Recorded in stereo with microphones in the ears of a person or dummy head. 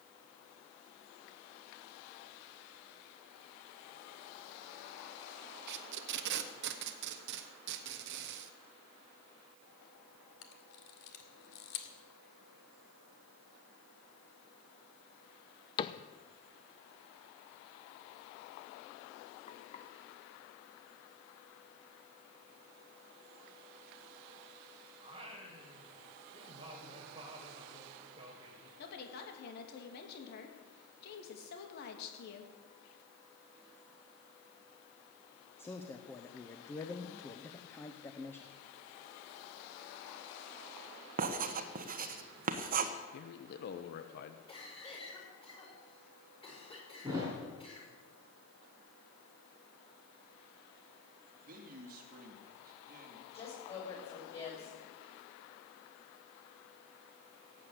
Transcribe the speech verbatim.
Nobody thought of Hannah till you mentioned her. James is so obliged to you. It seems, therefore, that we are driven to a different type definition. Very little, replied. Then you spring. Just over it some kids.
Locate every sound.
5.7 s tape being pulled: 60° right (ahead or behind), 1.0 m
10.4 s a camera shutter: 60° left (ahead or behind), 1.8 m
15.8 s a cupboard door: 30° left (ahead or behind), 0.7 m
19.5 s frying: 35° left (ahead or behind), 1.9 m
25.0 s singing: 30° right (ahead or behind), 2 m
28.8 s a woman speaking: 60° left (ahead or behind), 2.5 m
35.6 s a man speaking: 10° left (ahead or behind), 1.0 m
41.2 s writing: 50° right (ahead or behind), 1.0 m
43.1 s a man speaking: 60° left (ahead or behind), 0.9 m
44.5 s a cough: 25° left (ahead or behind), 5.5 m
47.0 s a thud: 15° right (ahead or behind), 4.5 m
51.4 s a man speaking: 50° right (ahead or behind), 3 m
53.3 s a woman speaking: 25° left (ahead or behind), 7 m